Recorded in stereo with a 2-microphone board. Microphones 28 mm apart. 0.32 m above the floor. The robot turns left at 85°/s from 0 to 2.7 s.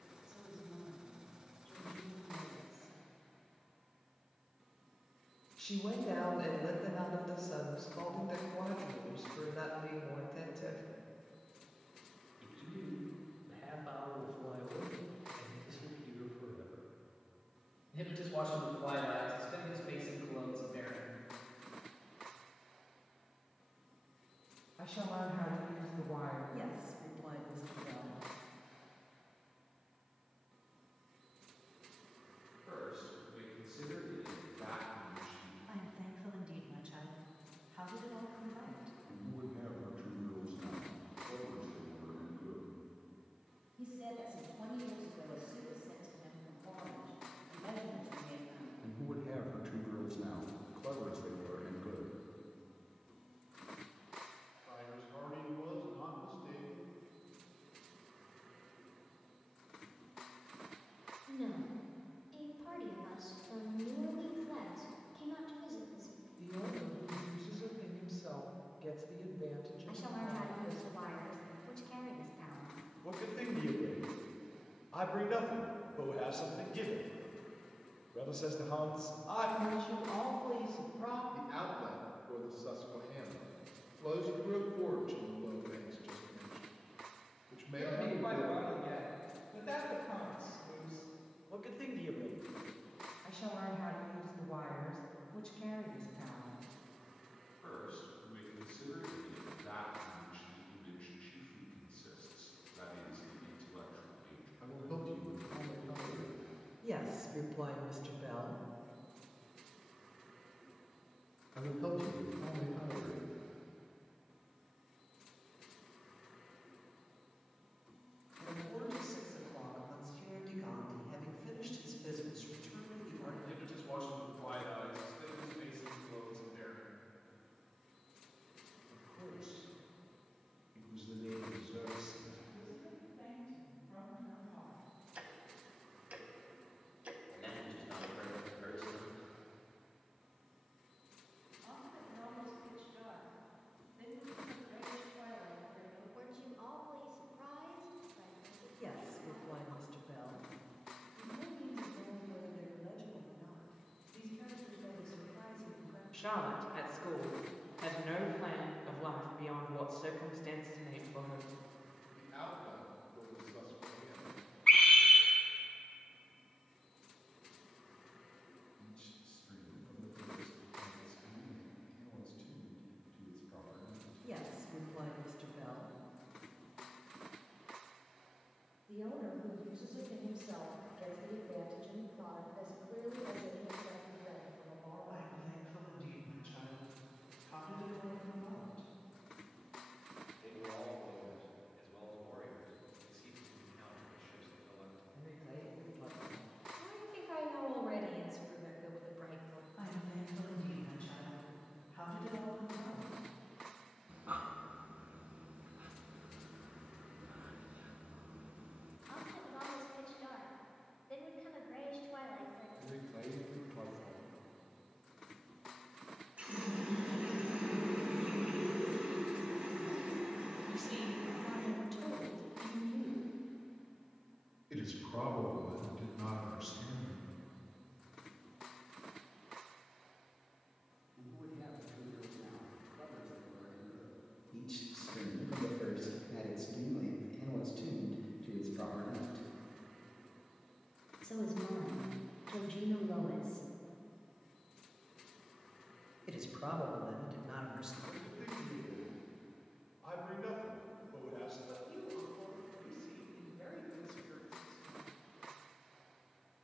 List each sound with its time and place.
0.3 s a woman speaking: 145° right, 2 m; by 3.0 s 10° left, 2 m
5.6 s a woman speaking: 15° left (ahead or behind), 0.8 m
12.4 s a man speaking: 20° right (ahead or behind), 1.6 m
17.9 s a man speaking: 35° left (ahead or behind), 1.3 m
24.8 s a woman speaking: 40° left (ahead or behind), 1.1 m
26.5 s a woman speaking: 40° right (ahead or behind), 1.2 m
32.7 s a man speaking: 15° right (ahead or behind), 2 m
35.7 s a woman speaking: 45° right (ahead or behind), 1.7 m
39.1 s a man speaking: 40° right (ahead or behind), 1.7 m
43.8 s a woman speaking: 45° right (ahead or behind), 1.8 m
48.8 s a man speaking: 20° right (ahead or behind), 0.9 m
54.7 s a man speaking: 25° left (ahead or behind), 1.5 m
61.3 s a woman speaking: centre (ahead or behind), 1.3 m
66.4 s a woman speaking: 5° left (ahead or behind), 0.9 m
69.9 s a woman speaking: 30° left (ahead or behind), 1.3 m
73.0 s a man speaking: 25° left (ahead or behind), 0.9 m
79.6 s a woman speaking: 35° left (ahead or behind), 1.1 m
81.3 s a man speaking: 10° right (ahead or behind), 1.0 m
87.8 s a woman speaking: 60° left (ahead or behind), 1.9 m
91.5 s a man speaking: 5° left (ahead or behind), 0.9 m
93.2 s a woman speaking: 35° left (ahead or behind), 1.4 m
97.6 s a man speaking: 50° left (ahead or behind), 2.5 m
104.6 s a man speaking: 30° left (ahead or behind), 1.5 m
106.8 s a woman speaking: 20° right (ahead or behind), 0.9 m
111.5 s a man speaking: 20° left (ahead or behind), 1.1 m
118.4 s a woman speaking: 20° left (ahead or behind), 1.7 m
123.4 s a man speaking: 40° left (ahead or behind), 2 m
128.9 s a man speaking: 25° right (ahead or behind), 1.4 m
132.5 s a woman speaking: 45° left (ahead or behind), 2 m
135.2 s ticking: 65° right (ahead or behind), 0.6 m
137.3 s a man speaking: 40° left (ahead or behind), 2.0 m
141.6 s a woman speaking: 55° right (ahead or behind), 2 m
146.1 s a woman speaking: 25° right (ahead or behind), 0.9 m
148.8 s a woman speaking: 25° left (ahead or behind), 0.9 m
151.1 s a woman speaking: 40° left (ahead or behind), 2 m
156.1 s a woman speaking: 20° left (ahead or behind), 0.9 m
162.2 s a man speaking: 40° left (ahead or behind), 1.7 m
164.7 s a scream: 45° left (ahead or behind), 2.0 m
168.8 s a man speaking: 50° left (ahead or behind), 2.0 m
174.2 s a woman speaking: 30° right (ahead or behind), 1.0 m
178.9 s a woman speaking: 35° right (ahead or behind), 1.4 m
185.1 s a woman speaking: 55° left (ahead or behind), 2 m
190.3 s a man speaking: 25° left (ahead or behind), 1.7 m
195.1 s a man speaking: 25° left (ahead or behind), 1.0 m
196.8 s a woman speaking: centre (ahead or behind), 1.0 m
199.8 s a woman speaking: 55° left (ahead or behind), 1.9 m
204.1 s breathing: 85° right, 0.6 m
209.1 s a woman speaking: 40° left (ahead or behind), 1.4 m
212.8 s a man speaking: 10° right (ahead or behind), 1.1 m
216.4 s a running tap: 70° right (ahead or behind), 2.5 m
220.7 s a woman speaking: centre (ahead or behind), 1.2 m
224.7 s a man speaking: 5° right (ahead or behind), 1.6 m
231.2 s a man speaking: 30° right (ahead or behind), 2.5 m
234.5 s a man speaking: 20° left (ahead or behind), 0.9 m
241.2 s a woman speaking: 35° left (ahead or behind), 1.3 m
246.3 s a man speaking: 25° right (ahead or behind), 0.9 m
248.1 s a man speaking: 15° left (ahead or behind), 1.4 m
251.7 s a woman speaking: 30° left (ahead or behind), 1.8 m